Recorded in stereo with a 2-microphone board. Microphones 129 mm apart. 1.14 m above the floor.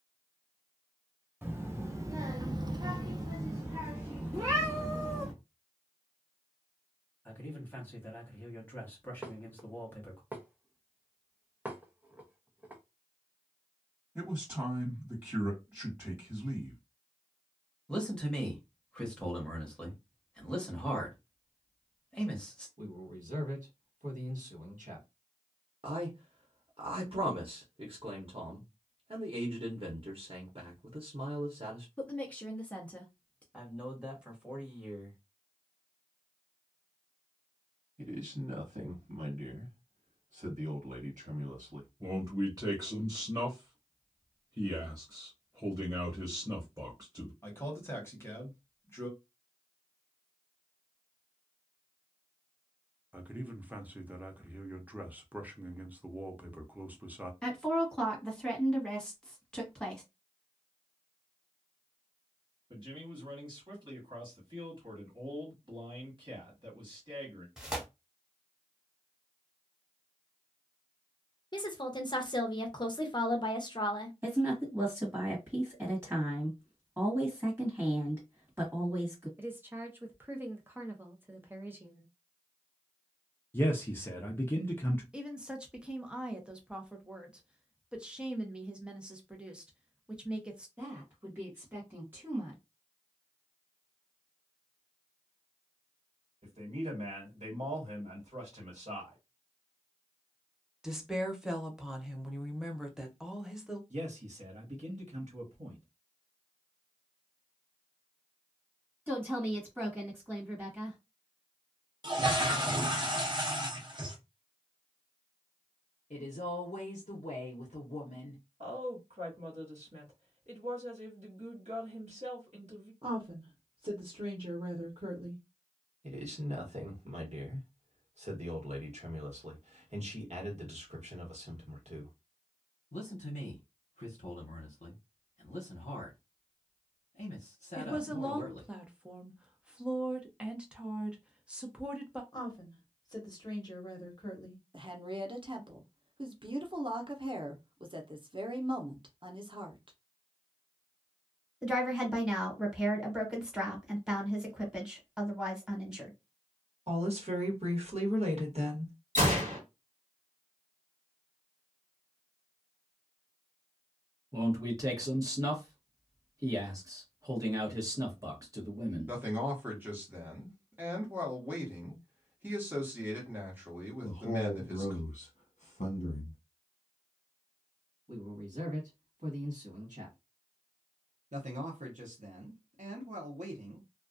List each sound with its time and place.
1.4 s a child speaking: 15° right (ahead or behind), 0.9 m; by 5.3 s 10° right (ahead or behind), 1.5 m
4.3 s a cat meowing: 25° right (ahead or behind), 1.2 m
7.2 s a man speaking: 15° left (ahead or behind), 1.2 m
9.2 s dishes clattering: 15° right (ahead or behind), 0.6 m
14.2 s a man speaking: 10° right (ahead or behind), 1.5 m
17.9 s a man speaking: 5° left (ahead or behind), 1.1 m
22.8 s a man speaking: 85° right, 1.3 m
25.8 s a man speaking: 50° right (ahead or behind), 0.7 m
32.0 s a woman speaking: 10° left (ahead or behind), 0.5 m
33.5 s a man speaking: 10° right (ahead or behind), 1.3 m
38.0 s a man speaking: 80° right, 1.5 m
42.0 s a man speaking: 25° right (ahead or behind), 0.8 m
47.4 s a man speaking: 20° left (ahead or behind), 1.0 m
53.1 s a man speaking: 15° right (ahead or behind), 0.6 m
57.4 s a woman speaking: 5° left (ahead or behind), 1.2 m
62.7 s a man speaking: 35° right (ahead or behind), 1.4 m
67.6 s tearing paper: 5° right (ahead or behind), 1.0 m
71.5 s a woman speaking: 35° left (ahead or behind), 0.6 m
74.2 s a woman speaking: 15° right (ahead or behind), 1.6 m
79.4 s a woman speaking: 15° right (ahead or behind), 0.6 m
83.5 s a man speaking: 15° left (ahead or behind), 0.5 m
85.1 s a woman speaking: 10° right (ahead or behind), 0.6 m
90.8 s a woman speaking: 15° right (ahead or behind), 1.0 m
96.4 s a man speaking: 65° right (ahead or behind), 1.4 m
100.8 s a woman speaking: 5° right (ahead or behind), 0.7 m
103.9 s a man speaking: 65° right (ahead or behind), 1.1 m
109.1 s a woman speaking: 15° right (ahead or behind), 1.6 m
112.0 s a toilet flushing: 35° right (ahead or behind), 0.6 m
116.1 s a woman speaking: 70° left (ahead or behind), 0.7 m
118.6 s a woman speaking: 60° right (ahead or behind), 1.3 m
123.0 s a woman speaking: 45° right (ahead or behind), 0.7 m
126.0 s a man speaking: 60° right (ahead or behind), 1.2 m
132.9 s a man speaking: 75° left (ahead or behind), 0.8 m
137.8 s a woman speaking: 10° right (ahead or behind), 0.7 m
142.3 s a woman speaking: 30° left (ahead or behind), 1.0 m
144.7 s a woman speaking: 40° right (ahead or behind), 0.6 m
151.6 s a woman speaking: 5° right (ahead or behind), 0.9 m
156.9 s a woman speaking: 55° right (ahead or behind), 1.1 m
159.2 s a gunshot: 85° right, 1.4 m
164.3 s a man speaking: 25° right (ahead or behind), 1.0 m
169.1 s a man speaking: 15° right (ahead or behind), 1.1 m
174.0 s a man speaking: 65° left (ahead or behind), 0.8 m
178.1 s a man speaking: 75° right (ahead or behind), 1.5 m
181.3 s a man speaking: 75° right (ahead or behind), 0.7 m